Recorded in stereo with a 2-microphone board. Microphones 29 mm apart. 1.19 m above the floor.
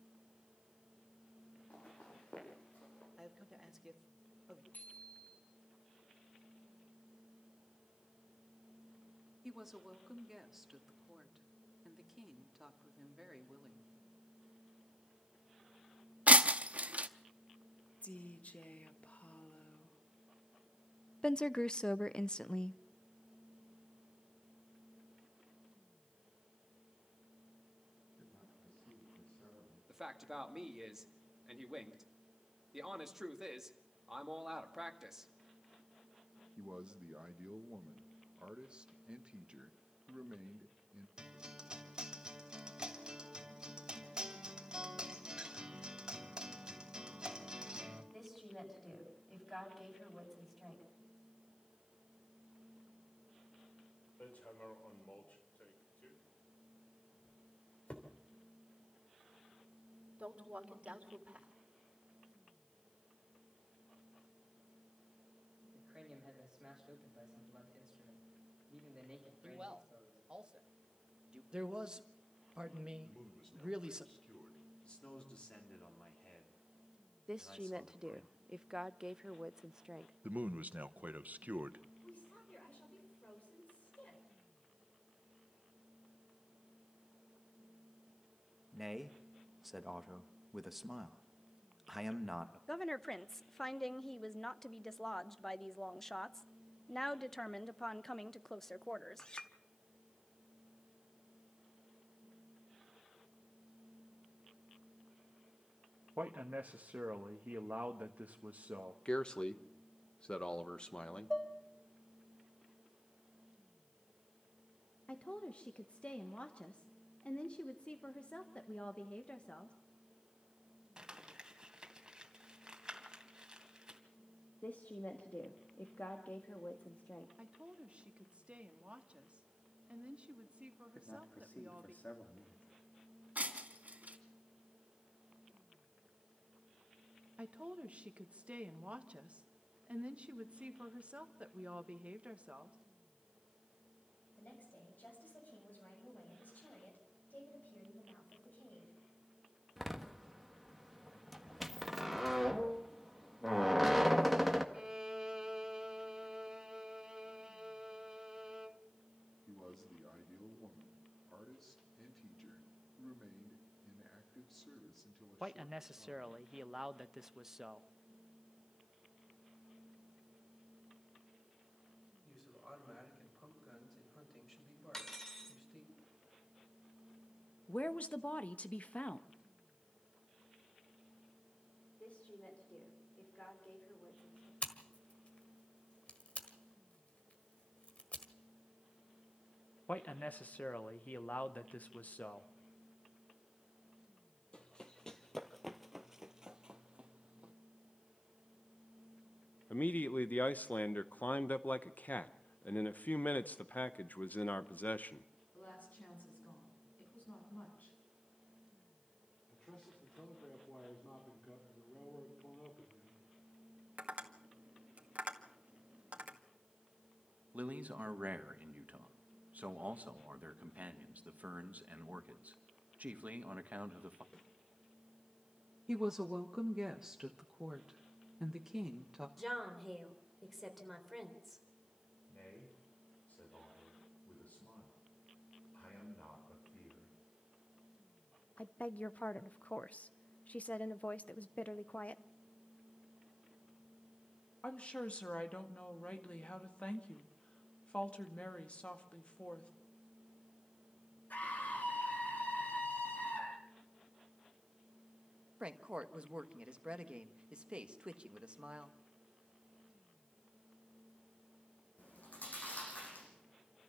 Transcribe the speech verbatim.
I've come to ask if... Oh. He was a welcome guest at the court, and the king talked with him very willingly. D J Apollo. Spencer grew sober instantly. The fact about me is, and he winked, the honest truth is, I'm all out of practice. He was the ideal woman, artist and teacher who remained in... This she meant to do, if God gave her wits and strength. Sledgehammer on mulch, take two. Don't walk a doubtful path. The cranium had been smashed open by some blunt instrument. Even the naked brain well, exposed. Also, there was, pardon me, really some... Snows descended on my head. This she meant to do, if God gave her wits and strength. The moon was now quite obscured. We stop here, I shall be frozen stiff. Nay, said Otto, with a smile. I am not. Governor Prince, finding he was not to be dislodged by these long shots, now determined upon coming to closer quarters. Quite unnecessarily, he allowed that this was so. Scarcely, said Oliver, smiling. I told her she could stay and watch us, and then she would see for herself that we all behaved ourselves. This she meant to do, if God gave her wits and strength. I told her she could stay and watch us, and then she would see for herself that we all behaved ourselves. I told her she could stay and watch us, and then she would see for herself that we all behaved ourselves. The next day, just as the king was riding away in his chariot, David appeared in the mouth of the cave. He was the ideal woman, artist and teacher, who remained in active service until a Quite unnecessarily, he allowed that this was so. Use of automatic and pump guns in hunting should be barred. Where was the body to be found? This she meant to do, if God gave her wits and strength. Quite unnecessarily, he allowed that this was so. Immediately, the Icelander climbed up like a cat, and in a few minutes the package was in our possession. The last chance is gone. It was not much. I trust that the telegraph wire has not been cut and the railroad torn up again. Lilies are rare in Utah. So also are their companions, the ferns and orchids, chiefly on account of the fire. He was a welcome guest at the court, and the king talked. John hail, except to my friends. Nay, said Oliver with a smile. I am not a fear. I beg your pardon, of course, she said in a voice that was bitterly quiet. I'm sure, sir, I don't know rightly how to thank you, faltered Mary softly forth. Frank Court was working at his bread again, his face twitching with a smile.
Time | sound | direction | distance
1.7 | footsteps | 60° left (ahead or behind) | 7 m
3.2 | a man speaking | 15° right (ahead or behind) | 2 m
4.7 | a bicycle bell | 75° left (ahead or behind) | 8.5 m
9.4 | a woman speaking | 10° right (ahead or behind) | 1.9 m
16.3 | breaking glass | 55° right (ahead or behind) | 0.9 m
18.0 | a woman speaking | 50° left (ahead or behind) | 1.4 m
21.2 | a woman speaking | 30° left (ahead or behind) | 0.5 m
28.2 | a man speaking | 55° left (ahead or behind) | 8 m
29.9 | a man speaking | 10° right (ahead or behind) | 1.8 m
36.6 | a man speaking | 35° right (ahead or behind) | 1.3 m
41.2 | a guitar | 30° right (ahead or behind) | 3 m
48.1 | a woman speaking | 5° left (ahead or behind) | 7.5 m
54.2 | hammering | 60° left (ahead or behind) | 3 m
60.2 | a woman speaking | 50° right (ahead or behind) | 3.5 m
65.7 | a man speaking | 20° right (ahead or behind) | 3 m
69.4 | a man speaking | 35° right (ahead or behind) | 1.3 m
71.5 | a man speaking | 30° right (ahead or behind) | 1.3 m
73.0 | a man speaking | 20° left (ahead or behind) | 4 m
74.8 | a man speaking | 40° left (ahead or behind) | 3 m
77.3 | a woman speaking | 20° right (ahead or behind) | 0.5 m
80.2 | a man speaking | 70° right (ahead or behind) | 0.8 m
82.0 | a woman speaking | 60° left (ahead or behind) | 5.5 m
88.7 | a man speaking | 5° right (ahead or behind) | 1.0 m
92.7 | a woman speaking | 15° left (ahead or behind) | 0.7 m
99.2 | a clink | 30° left (ahead or behind) | 1.0 m
106.2 | a man speaking | 85° right | 1.1 m
109.0 | a man speaking | 35° left (ahead or behind) | 1.1 m
111.3 | dishes clattering | centre (ahead or behind) | 3 m
115.1 | a woman speaking | 40° left (ahead or behind) | 1.2 m
121.0 | crumpling | 25° right (ahead or behind) | 2.5 m
124.6 | a woman speaking | 85° left | 1.5 m
127.4 | a woman speaking | 45° right (ahead or behind) | 1.7 m
130.9 | a man speaking | 70° left (ahead or behind) | 2.5 m
133.3 | breaking glass | 65° right (ahead or behind) | 2.5 m
137.4 | a woman speaking | 50° right (ahead or behind) | 1.5 m
144.4 | a woman speaking | 85° left | 8 m
149.8 | a door slam | centre (ahead or behind) | 1.5 m
154.7 | a violin | 25° right (ahead or behind) | 1.0 m
159.5 | a man speaking | 15° left (ahead or behind) | 2.5 m
165.4 | a man speaking | 10° right (ahead or behind) | 0.7 m
172.2 | a man speaking | 10° left (ahead or behind) | 5.5 m
174.9 | cutlery clinking | 20° left (ahead or behind) | 2 m
177.7 | a woman speaking | 50° left (ahead or behind) | 0.9 m
182.0 | a woman speaking | 55° left (ahead or behind) | 4.5 m
184.6 | scissors | 50° left (ahead or behind) | 1.6 m
189.9 | a man speaking | 65° left (ahead or behind) | 1.0 m
194.5 | running footsteps | 40° left (ahead or behind) | 1.7 m
199.7 | a man speaking | 70° left (ahead or behind) | 0.7 m
205.5 | a woman speaking | 70° left (ahead or behind) | 9 m
209.5 | a man speaking | 35° left (ahead or behind) | 3.5 m
214.0 | tapping | 60° right (ahead or behind) | 1.9 m
217.5 | a man speaking | 65° right (ahead or behind) | 1.6 m
224.3 | a snare drum | 25° left (ahead or behind) | 3.5 m
225.9 | a woman speaking | 20° right (ahead or behind) | 1.1 m
229.4 | a woman speaking | centre (ahead or behind) | 3.5 m
232.3 | a man speaking | 70° left (ahead or behind) | 5.5 m
238.6 | a woman speaking | 55° left (ahead or behind) | 0.7 m
244.6 | a woman speaking | 50° left (ahead or behind) | 1.8 m
251.3 | a scream | 80° left | 3 m
255.6 | a woman speaking | 40° right (ahead or behind) | 1.3 m
262.0 | chewing | 80° left | 10 m